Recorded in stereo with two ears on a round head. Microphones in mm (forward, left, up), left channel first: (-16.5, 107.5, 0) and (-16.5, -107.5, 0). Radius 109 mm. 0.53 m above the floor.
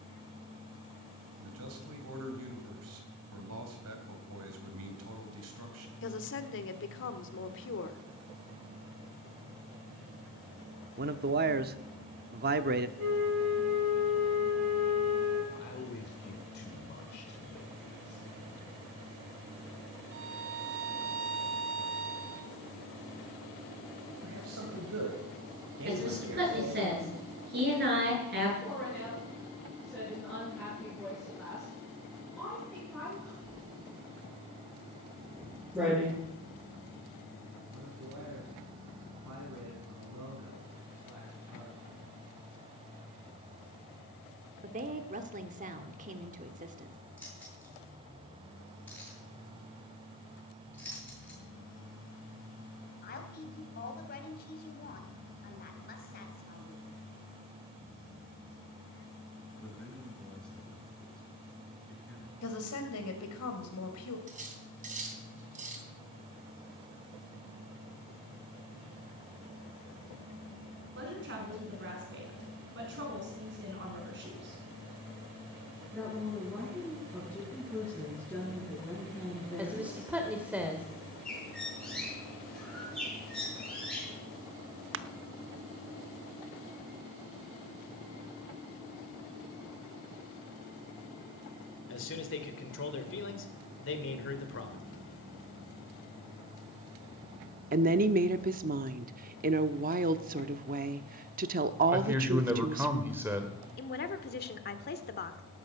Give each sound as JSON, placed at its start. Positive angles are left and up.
{"t": 1.4, "sound": "a man speaking", "side_deg": -70, "distance_m": 3.5}
{"t": 6.0, "sound": "a woman speaking", "side_deg": 55, "distance_m": 1.6}
{"t": 11.0, "sound": "a man speaking", "side_deg": -40, "distance_m": 0.8}
{"t": 13.0, "sound": "a flute", "side_deg": -80, "distance_m": 8.0}
{"t": 15.5, "sound": "a man speaking", "side_deg": 45, "distance_m": 1.6}
{"t": 20.1, "sound": "a violin", "side_deg": -60, "distance_m": 1.5}
{"t": 24.2, "sound": "a man speaking", "side_deg": -65, "distance_m": 3.0}
{"t": 25.9, "sound": "a woman speaking", "side_deg": -45, "distance_m": 9.0}
{"t": 28.6, "sound": "a woman speaking", "side_deg": 0, "distance_m": 8.0}
{"t": 33.4, "sound": "writing", "side_deg": -5, "distance_m": 7.5}
{"t": 37.7, "sound": "a man speaking", "side_deg": -75, "distance_m": 5.0}
{"t": 44.6, "sound": "a woman speaking", "side_deg": -30, "distance_m": 1.2}
{"t": 47.2, "sound": "keys jangling", "side_deg": 5, "distance_m": 7.5}
{"t": 53.0, "sound": "a woman speaking", "side_deg": 40, "distance_m": 3.0}
{"t": 59.6, "sound": "a man speaking", "side_deg": 5, "distance_m": 6.5}
{"t": 62.4, "sound": "a woman speaking", "side_deg": 70, "distance_m": 3.0}
{"t": 64.3, "sound": "cutlery clinking", "side_deg": -35, "distance_m": 3.0}
{"t": 71.0, "sound": "a woman speaking", "side_deg": -45, "distance_m": 5.5}
{"t": 75.9, "sound": "a woman speaking", "side_deg": 0, "distance_m": 6.5}
{"t": 79.6, "sound": "a woman speaking", "side_deg": -5, "distance_m": 1.7}
{"t": 81.2, "sound": "a bird", "side_deg": 0, "distance_m": 7.0}
{"t": 84.9, "sound": "crushing", "side_deg": -55, "distance_m": 0.9}
{"t": 91.9, "sound": "a man speaking", "side_deg": 55, "distance_m": 2.5}
{"t": 97.7, "sound": "a woman speaking", "side_deg": -35, "distance_m": 0.8}
{"t": 101.9, "sound": "a man speaking", "side_deg": -10, "distance_m": 1.6}
{"t": 103.8, "sound": "a woman speaking", "side_deg": 45, "distance_m": 1.5}